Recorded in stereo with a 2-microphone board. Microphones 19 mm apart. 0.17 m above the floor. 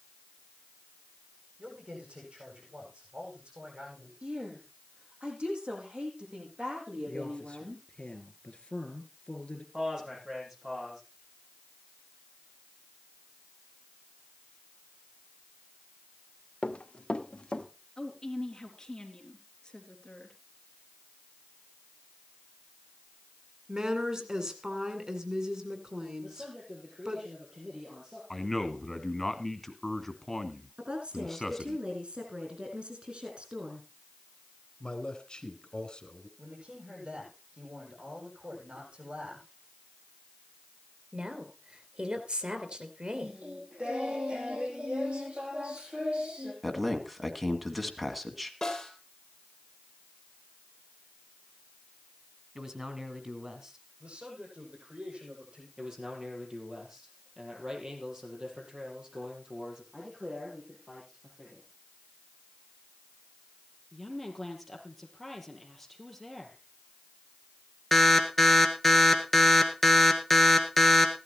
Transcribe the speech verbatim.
You'll begin to take charge at once of all that's going on in here. I do so hate to think badly of the anyone. The officer, pale but firm, folded... Pause, my friends, pause. Oh, Annie, how can you? Said the third. Manners as fine as Missus McLean. The subject of the creation but, of a committee on suffrage. I know that I do not need to urge upon you above stairs, the two ladies separated at Missus Touchette's door. My left cheek also. When the king heard that, he warned all the court not to laugh. No, he looked savagely grave. At length I came to this passage. It was now nearly due west. The subject of the creation of a... It was now nearly due west, and at right angles to the different trails going towards... I declare we could fight a frigate. The young man glanced up in surprise and asked who was there.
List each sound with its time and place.
1.6 s a man speaking: 80° right, 8.5 m
4.2 s a woman speaking: 75° right (ahead or behind), 6 m
7.1 s a man speaking: 60° left (ahead or behind), 2.5 m
9.7 s a man speaking: 35° right (ahead or behind), 8.5 m
16.6 s running footsteps: 70° left (ahead or behind), 1.9 m; by 17.7 s 40° left (ahead or behind), 2 m
18.0 s a woman speaking: 25° left (ahead or behind), 3 m
23.7 s a woman speaking: 35° right (ahead or behind), 2 m
26.2 s a man speaking: 40° right (ahead or behind), 4.5 m
28.3 s a man speaking: 10° left (ahead or behind), 1.3 m
30.8 s a woman speaking: 60° right (ahead or behind), 5.5 m
34.8 s a man speaking: 40° left (ahead or behind), 1.9 m
36.4 s a man speaking: 75° right (ahead or behind), 8.5 m
41.1 s a woman speaking: 55° right (ahead or behind), 2.5 m
43.2 s singing: 80° right, 4.5 m
46.6 s a man speaking: 10° right (ahead or behind), 1.6 m
48.6 s a snare drum: 15° left (ahead or behind), 4.5 m
52.5 s a man speaking: 30° right (ahead or behind), 2.5 m
54.0 s a man speaking: 75° right (ahead or behind), 7.5 m
55.8 s a man speaking: 45° right (ahead or behind), 4.5 m
59.9 s a man speaking: 30° right (ahead or behind), 5.5 m
63.9 s a woman speaking: centre (ahead or behind), 4 m
67.9 s an alarm: 5° left (ahead or behind), 1.7 m